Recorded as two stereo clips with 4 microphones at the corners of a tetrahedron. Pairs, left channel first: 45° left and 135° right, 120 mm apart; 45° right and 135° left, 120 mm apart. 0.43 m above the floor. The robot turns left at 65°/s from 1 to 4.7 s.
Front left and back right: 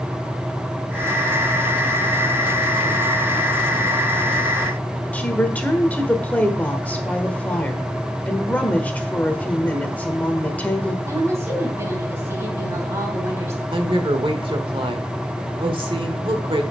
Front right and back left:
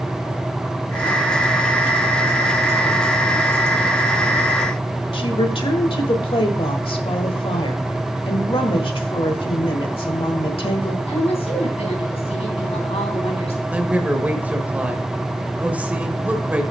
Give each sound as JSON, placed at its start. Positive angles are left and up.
{"t": 5.1, "sound": "a woman speaking", "azimuth_deg": -30, "distance_m": 1.3}
{"t": 11.1, "sound": "a woman speaking", "azimuth_deg": -70, "distance_m": 3.0}
{"t": 13.7, "sound": "a man speaking", "azimuth_deg": -155, "distance_m": 1.2}